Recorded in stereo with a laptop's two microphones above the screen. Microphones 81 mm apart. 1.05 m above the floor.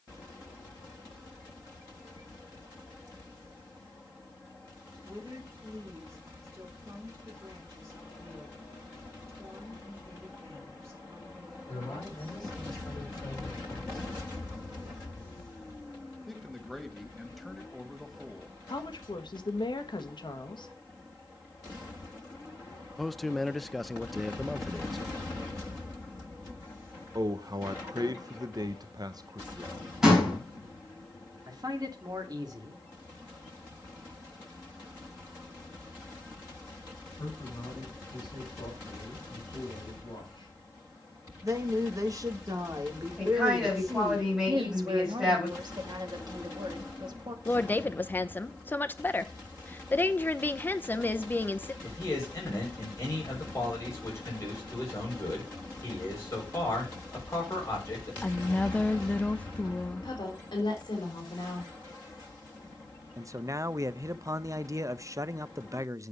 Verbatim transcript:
Withered leaves still clung to the branches of the oak, torn and faded fingers. There lie many sinister flavors. Thicken the gravy and turn it over the whole. How much worse is the mayor, Cousin Charles? Those two men are discussing what day of the month it is. Oh, how I prayed for the day to pass quickly. I find it more easy. They knew they should die and be buried. A kind of equality may even be established. That none of them came to wood. Those poor Lord David was handsome, so much the better. The danger in being handsome is being insipid. If he is eminent in any of the qualities which conduce to his own good, he is, so far, a proper object of... Another little fool. Papa, and let's simmer half an hour. And so now we have hit upon the idea of shutting up the beggars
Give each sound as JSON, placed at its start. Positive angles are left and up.
{"t": 5.0, "sound": "a woman speaking", "side_deg": -40, "distance_m": 4.5}
{"t": 11.7, "sound": "a man speaking", "side_deg": 50, "distance_m": 6.5}
{"t": 16.3, "sound": "a man speaking", "side_deg": 0, "distance_m": 1.9}
{"t": 18.7, "sound": "a woman speaking", "side_deg": 60, "distance_m": 1.4}
{"t": 23.0, "sound": "a man speaking", "side_deg": 0, "distance_m": 0.6}
{"t": 27.1, "sound": "a man speaking", "side_deg": -50, "distance_m": 0.8}
{"t": 30.0, "sound": "a door slam", "side_deg": -5, "distance_m": 5.0}
{"t": 31.5, "sound": "a man speaking", "side_deg": -50, "distance_m": 2.0}
{"t": 37.2, "sound": "a man speaking", "side_deg": 55, "distance_m": 6.0}
{"t": 41.4, "sound": "a woman speaking", "side_deg": -40, "distance_m": 1.5}
{"t": 43.2, "sound": "a man speaking", "side_deg": 0, "distance_m": 5.0}
{"t": 44.5, "sound": "a woman speaking", "side_deg": -55, "distance_m": 1.8}
{"t": 47.5, "sound": "a woman speaking", "side_deg": 25, "distance_m": 0.8}
{"t": 51.8, "sound": "a man speaking", "side_deg": 35, "distance_m": 6.5}
{"t": 58.2, "sound": "a woman speaking", "side_deg": 15, "distance_m": 0.7}
{"t": 60.0, "sound": "a woman speaking", "side_deg": 65, "distance_m": 3.5}
{"t": 63.2, "sound": "a man speaking", "side_deg": -40, "distance_m": 0.6}